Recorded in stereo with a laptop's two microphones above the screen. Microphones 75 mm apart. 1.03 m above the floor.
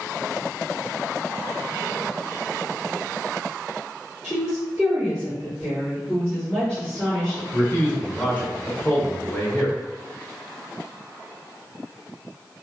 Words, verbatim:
She was furious at the fairy, who was as much astonished as refused to be logical, but told them the way here.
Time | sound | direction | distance
4.2 | a woman speaking | 15° left (ahead or behind) | 1.7 m
7.5 | a man speaking | 25° left (ahead or behind) | 1.0 m